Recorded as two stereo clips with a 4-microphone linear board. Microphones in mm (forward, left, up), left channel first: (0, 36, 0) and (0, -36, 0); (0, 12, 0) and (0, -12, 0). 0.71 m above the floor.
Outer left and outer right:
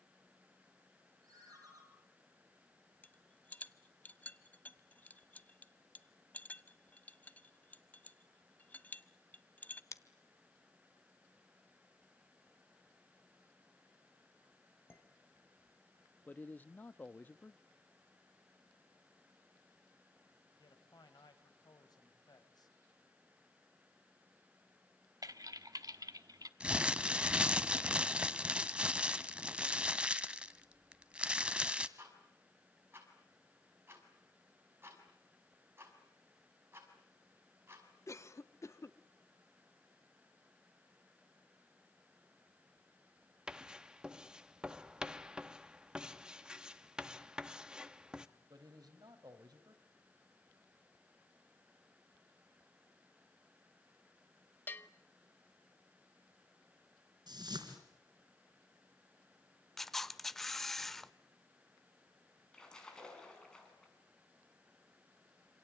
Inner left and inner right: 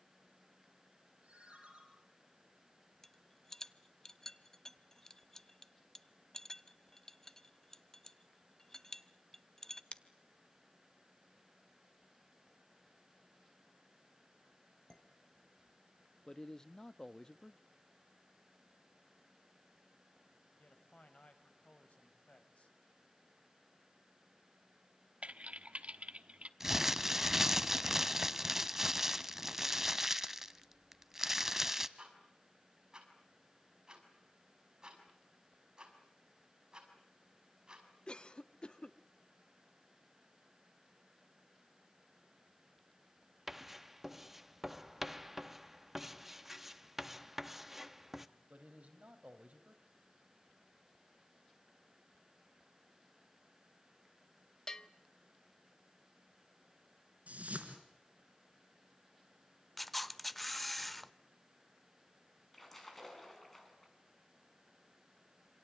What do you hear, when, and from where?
1.2 s a ringtone: 50° right (ahead or behind), 8.5 m
3.0 s a rattle: 20° left (ahead or behind), 0.8 m
9.9 s scissors: 45° left (ahead or behind), 1.2 m
14.9 s dishes clattering: 25° left (ahead or behind), 2.5 m
16.3 s a man speaking: 25° left (ahead or behind), 0.7 m
20.6 s a man speaking: 70° left (ahead or behind), 3.5 m
25.2 s typing on a keyboard: 60° right (ahead or behind), 1.1 m
26.6 s crumpling: 15° right (ahead or behind), 1.0 m
32.0 s ticking: 30° right (ahead or behind), 6 m
38.1 s a cough: 40° left (ahead or behind), 1.3 m
43.5 s writing: 10° right (ahead or behind), 0.9 m
48.5 s a man speaking: 60° right (ahead or behind), 3.5 m
54.7 s a bell: 25° left (ahead or behind), 1.0 m
57.3 s a whoosh: 70° right (ahead or behind), 4 m
59.8 s a camera shutter: 5° left (ahead or behind), 0.7 m
62.5 s a splash: 10° left (ahead or behind), 6 m